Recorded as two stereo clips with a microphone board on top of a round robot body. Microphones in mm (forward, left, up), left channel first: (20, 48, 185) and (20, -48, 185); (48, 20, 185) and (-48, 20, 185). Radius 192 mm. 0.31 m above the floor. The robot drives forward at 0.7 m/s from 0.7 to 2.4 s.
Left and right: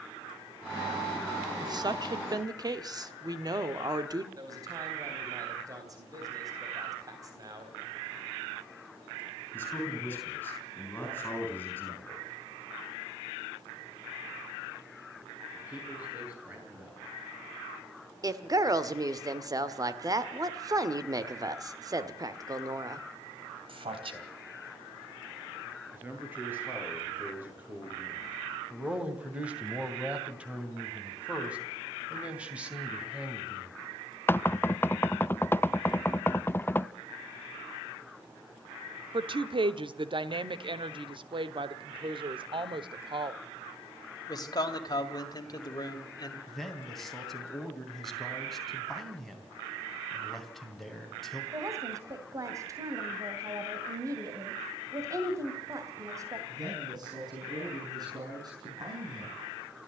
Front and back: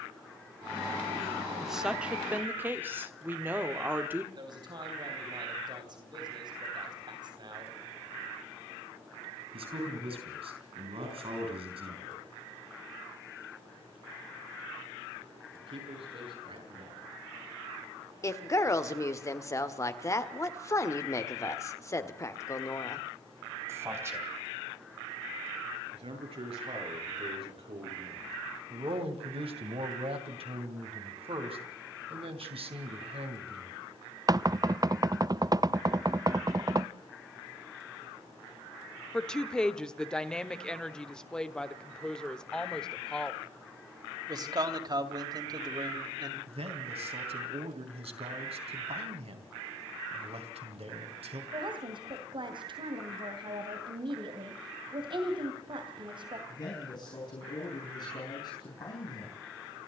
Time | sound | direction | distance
1.6 | a woman speaking | 95° right | 1.8 m
4.4 | a man speaking | 140° right | 4 m
9.5 | a man speaking | 165° left | 7.5 m
15.5 | a man speaking | 165° right | 10 m
18.2 | a woman speaking | 50° right | 2.0 m
23.7 | a man speaking | 115° right | 4 m
25.9 | a man speaking | 160° right | 7.5 m
28.7 | a man speaking | 170° right | 3 m
34.3 | knocking | 150° left | 0.7 m
39.1 | a woman speaking | 80° right | 1.4 m
44.3 | a man speaking | 135° left | 2.5 m
46.5 | a man speaking | straight behind | 3.5 m
51.5 | a woman speaking | 145° right | 2.5 m
56.5 | a man speaking | 45° right | 5.5 m